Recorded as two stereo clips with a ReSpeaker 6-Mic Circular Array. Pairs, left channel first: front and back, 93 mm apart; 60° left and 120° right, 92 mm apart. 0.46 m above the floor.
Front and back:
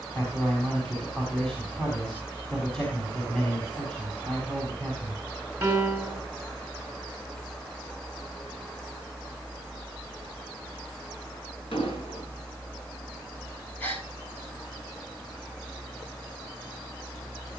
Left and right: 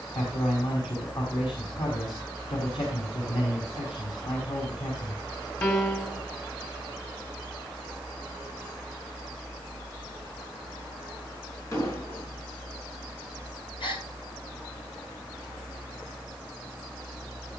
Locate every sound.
0.1 s a man speaking: 80° left, 4.5 m
5.6 s a piano: 120° left, 1.8 m
11.7 s an explosion: 5° left, 5.5 m
13.8 s a gasp: 65° left, 3 m